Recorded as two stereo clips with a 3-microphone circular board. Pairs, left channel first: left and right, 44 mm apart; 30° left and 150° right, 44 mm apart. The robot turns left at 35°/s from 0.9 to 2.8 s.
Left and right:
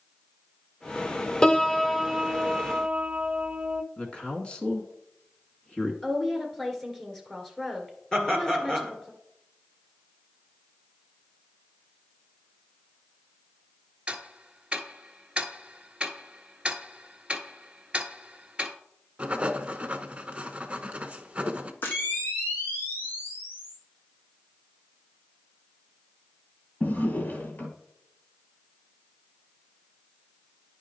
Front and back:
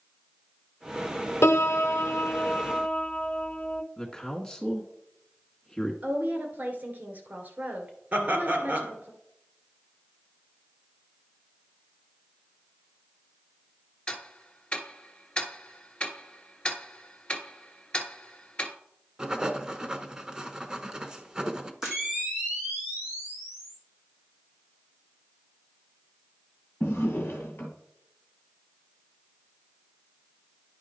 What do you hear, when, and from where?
1.4 s a piano: 20° left, 0.9 m; by 3.8 s 30° right, 0.9 m
4.0 s a man speaking: 75° left, 1.4 m
6.0 s a woman speaking: 175° left, 1.8 m
8.1 s laughter: 165° left, 2.5 m
14.1 s ticking: 30° right, 0.9 m
19.2 s writing: 95° right, 0.8 m
21.8 s a camera shutter: 130° left, 1.4 m
26.8 s a drawer: 55° left, 2.0 m